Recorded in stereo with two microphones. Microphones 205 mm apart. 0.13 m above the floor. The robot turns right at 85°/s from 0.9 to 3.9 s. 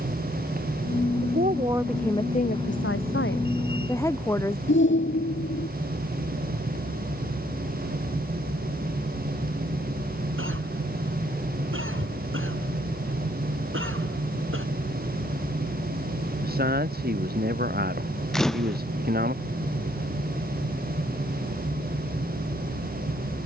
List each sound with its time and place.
1.2 s a woman speaking: 60° right; by 4.6 s 165° left
4.7 s a shout: 70° left (ahead or behind)
10.4 s a cough: 75° right (ahead or behind)
16.4 s a man speaking: 50° right (ahead or behind)
18.3 s a camera shutter: centre (ahead or behind)